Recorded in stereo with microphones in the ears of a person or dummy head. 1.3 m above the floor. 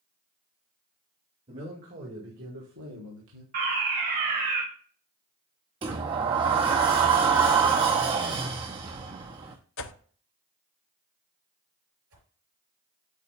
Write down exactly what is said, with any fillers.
The melancholia began to flame on the camp.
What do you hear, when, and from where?
1.5 s a man speaking: 35° right (ahead or behind), 2.5 m; by 3.4 s 60° right (ahead or behind), 1.1 m
3.5 s a fire alarm: 45° right (ahead or behind), 2 m
5.8 s a sliding door: 25° right (ahead or behind), 0.8 m
9.8 s a whoosh: 60° left (ahead or behind), 0.6 m
12.1 s a whoosh: 65° right (ahead or behind), 4.5 m